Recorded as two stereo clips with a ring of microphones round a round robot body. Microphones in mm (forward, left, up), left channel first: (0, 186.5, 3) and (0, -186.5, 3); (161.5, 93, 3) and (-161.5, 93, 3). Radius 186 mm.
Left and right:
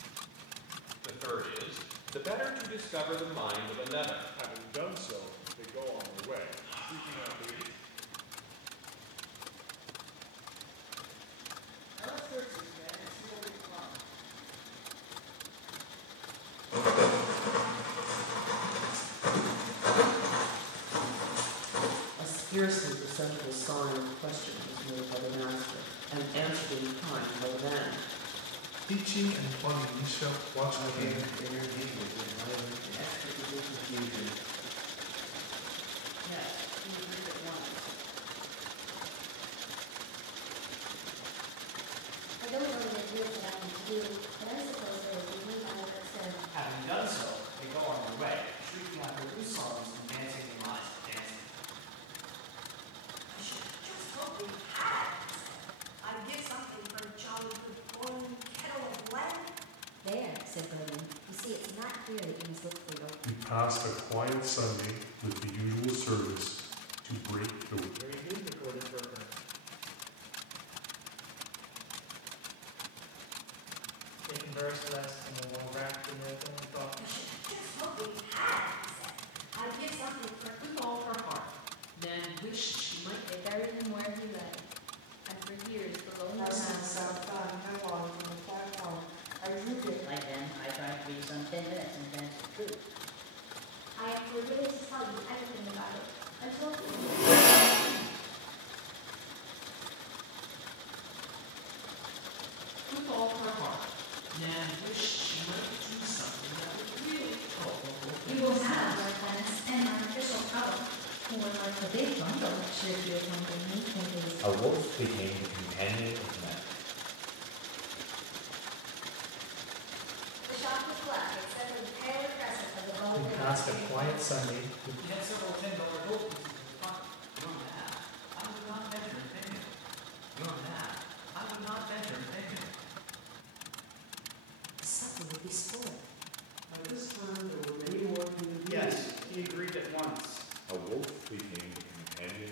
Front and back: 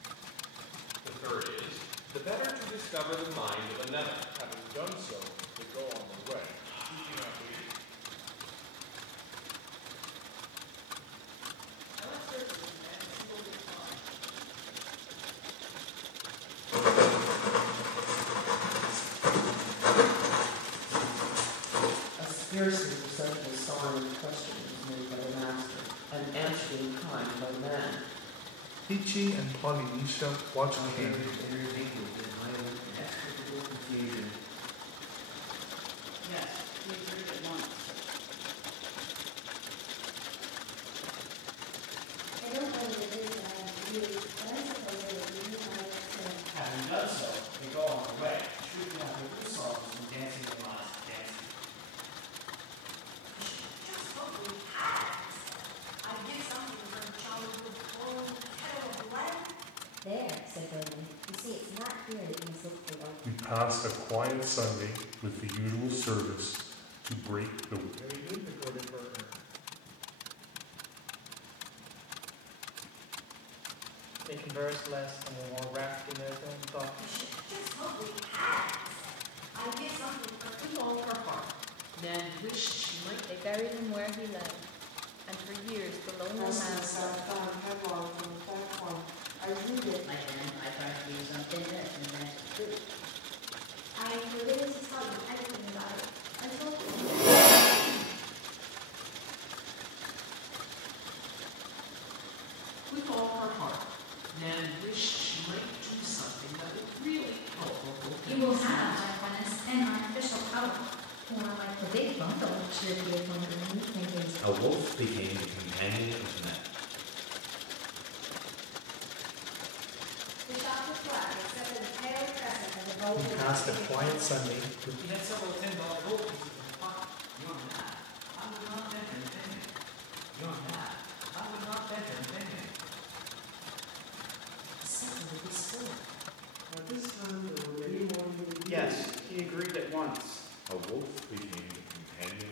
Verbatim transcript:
The third is, the better to discover the mind of another. Having done so, they go on their way, seeking out the lead. A scarcely perceptible sign of question was made by the master, and answered in kind by the man. Ichi and Polynesia watched the king. Intervened with inexplicable confusion. Yes, we agreed at once. I don't know what it is that I am to do, but I suppose they will do my work soon. Having done so, they go on their way, shrieking out their new songs and dancing their minds to dancing. I should just hope we had some. I'd give something for a jolly good old kettle of lead. There, said William. You see, it's not here that things look for you. We passed a quiet Sunday with the usual service to break the week. Very good, Dakota Burger. They conversed less and were more wrapped in their own thoughts. I should just hope we had some. I'd give something for a all for heart. Nan wished she might have buried him where he lay. And for years, the lonely man sat down headlong from the platform. I read it. Like then, I tried to do something that sometimes it's true. I am forbidden to tell you anything about it until with all my heart, Nan wished she might do something that would really help. You will have my plans and my official power. A big bundle should be accompanied. A wolf became the companion of men. The chocolate flag, except for the pale crescent of the gold. We passed a quiet Sunday. We had several ten dollar gold pieces in the pot. You're mad. I would not venture in paying. You're mad. I would not venture in paying. The supper would be spoiled. At this time, there were many more. Yes, he agreed at once. A wolf became the companion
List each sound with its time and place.
1.0 s a man speaking: 5° left, 1.7 m; by 4.3 s 155° right, 1.4 m
4.4 s a man speaking: 120° right, 0.9 m
6.6 s whispering: 165° left, 1.2 m
11.9 s a man speaking: 30° right, 3 m
16.7 s writing: 40° left, 0.9 m
22.2 s a woman speaking: 85° right, 1.7 m
28.9 s a man speaking: 80° left, 1.1 m
30.8 s a man speaking: 15° left, 4 m
36.2 s a man speaking: 5° left, 4 m
42.4 s a woman speaking: 120° right, 1.9 m
46.5 s a man speaking: 125° right, 3 m
53.3 s a woman speaking: 45° right, 1.9 m
60.0 s a woman speaking: 100° right, 1.0 m
63.2 s a man speaking: 95° left, 1.3 m
67.9 s a man speaking: 115° right, 1.5 m
74.3 s a man speaking: 100° left, 1.4 m
77.0 s a woman speaking: 155° right, 2 m
80.6 s a woman speaking: 45° left, 1.7 m
83.3 s a woman speaking: 90° left, 1.2 m
86.4 s a woman speaking: 10° right, 2.5 m
90.0 s a man speaking: straight ahead, 1.3 m
93.9 s a woman speaking: 45° left, 3 m
96.8 s a zipper: 115° left, 1.8 m
102.9 s a woman speaking: 20° left, 3 m
108.3 s a woman speaking: 35° left, 2.5 m
111.8 s a woman speaking: 35° left, 1.8 m
114.4 s a man speaking: 160° left, 1.4 m
120.5 s a woman speaking: 70° right, 2.5 m
123.2 s a man speaking: 40° left, 1.3 m
125.0 s a man speaking: 25° left, 3 m
127.4 s a man speaking: 100° right, 3 m
130.3 s a man speaking: 70° right, 1.8 m
134.8 s a woman speaking: 125° right, 1.1 m
136.7 s a woman speaking: 95° right, 3 m
138.7 s a man speaking: 95° left, 1.3 m
140.7 s a man speaking: 35° right, 1.0 m